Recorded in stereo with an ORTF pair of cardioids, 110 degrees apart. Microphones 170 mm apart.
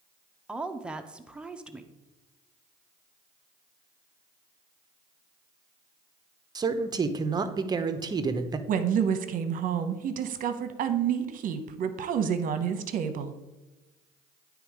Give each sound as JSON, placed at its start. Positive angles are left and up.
{"t": 0.5, "sound": "a woman speaking", "azimuth_deg": -5, "distance_m": 0.7}
{"t": 6.5, "sound": "a man speaking", "azimuth_deg": -25, "distance_m": 0.7}
{"t": 8.7, "sound": "a woman speaking", "azimuth_deg": -55, "distance_m": 0.8}